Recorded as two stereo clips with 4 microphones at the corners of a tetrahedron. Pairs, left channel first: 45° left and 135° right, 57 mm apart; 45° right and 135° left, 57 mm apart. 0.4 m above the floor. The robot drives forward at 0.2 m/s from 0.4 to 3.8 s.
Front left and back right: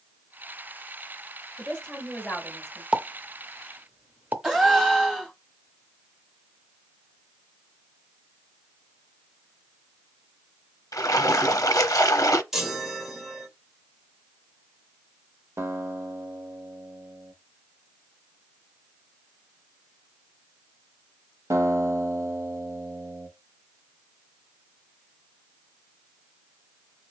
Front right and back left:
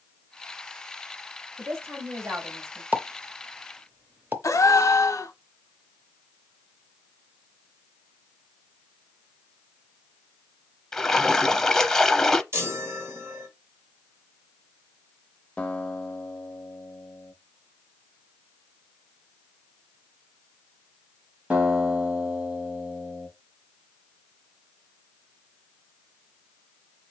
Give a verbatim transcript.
But this time he was out in his picture.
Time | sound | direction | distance
1.6 | a woman speaking | 110° left | 1.9 m
2.9 | a pop | 165° left | 0.5 m
4.4 | a gasp | 55° right | 0.8 m
10.9 | a splash | 35° left | 0.5 m
12.5 | a chime | 140° left | 1.0 m
15.6 | a guitar | 115° right | 0.7 m
21.5 | a guitar | 160° right | 1.2 m